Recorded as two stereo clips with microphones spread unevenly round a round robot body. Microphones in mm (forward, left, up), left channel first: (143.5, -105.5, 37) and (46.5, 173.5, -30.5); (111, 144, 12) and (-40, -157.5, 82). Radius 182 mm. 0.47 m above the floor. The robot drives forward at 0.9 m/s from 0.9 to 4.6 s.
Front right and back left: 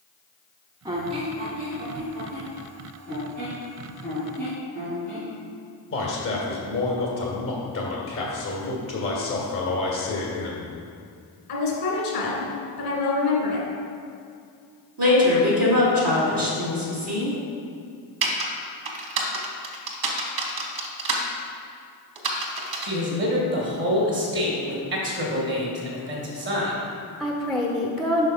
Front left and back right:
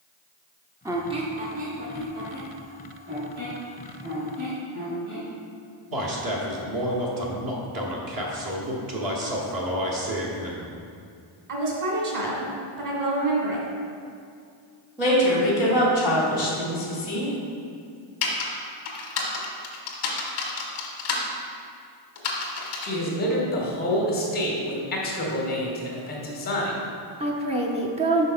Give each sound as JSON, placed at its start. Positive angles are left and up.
{"t": 0.8, "sound": "a squeak", "azimuth_deg": 150, "distance_m": 0.5}
{"t": 5.9, "sound": "a man speaking", "azimuth_deg": -120, "distance_m": 1.6}
{"t": 11.5, "sound": "a woman speaking", "azimuth_deg": -80, "distance_m": 2.0}
{"t": 15.0, "sound": "a woman speaking", "azimuth_deg": 155, "distance_m": 2.0}
{"t": 18.2, "sound": "typing on a keyboard", "azimuth_deg": 115, "distance_m": 1.1}
{"t": 22.8, "sound": "a man speaking", "azimuth_deg": 105, "distance_m": 1.5}
{"t": 27.2, "sound": "a woman speaking", "azimuth_deg": 170, "distance_m": 0.7}